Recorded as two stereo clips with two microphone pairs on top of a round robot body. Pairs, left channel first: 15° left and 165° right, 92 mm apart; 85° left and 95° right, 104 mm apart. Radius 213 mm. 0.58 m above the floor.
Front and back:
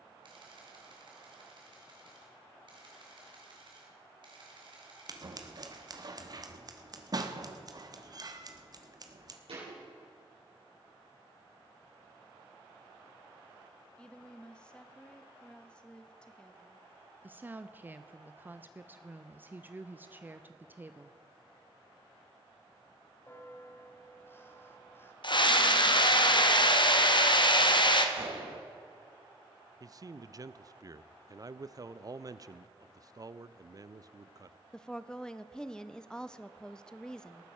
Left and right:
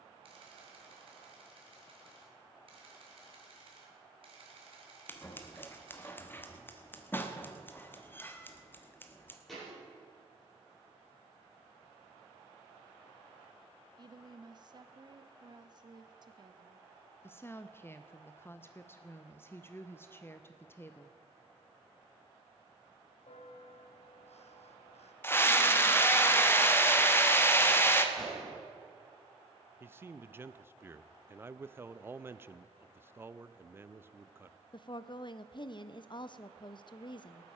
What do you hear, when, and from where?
0.2 s a camera shutter: 130° right, 3 m
5.1 s scissors: 155° left, 1.4 m
9.5 s a thud: 175° left, 6 m
14.0 s a woman speaking: 65° right, 1.2 m
17.2 s a woman speaking: 140° left, 0.7 m
23.3 s a bell: 80° left, 1.1 m
25.2 s a scream: 20° left, 1.9 m
28.1 s a gunshot: 175° left, 4 m
29.8 s a man speaking: 150° right, 0.6 m
34.7 s a woman speaking: 95° left, 0.8 m